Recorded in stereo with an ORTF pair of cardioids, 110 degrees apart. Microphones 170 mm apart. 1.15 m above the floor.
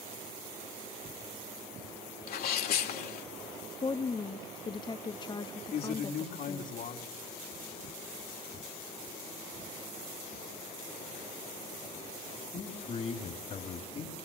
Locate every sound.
2.3 s a sneeze: 60° left, 3 m
3.8 s a woman speaking: 25° left, 1.2 m
5.7 s a man speaking: 60° left, 3 m
12.5 s a man speaking: 40° left, 2.5 m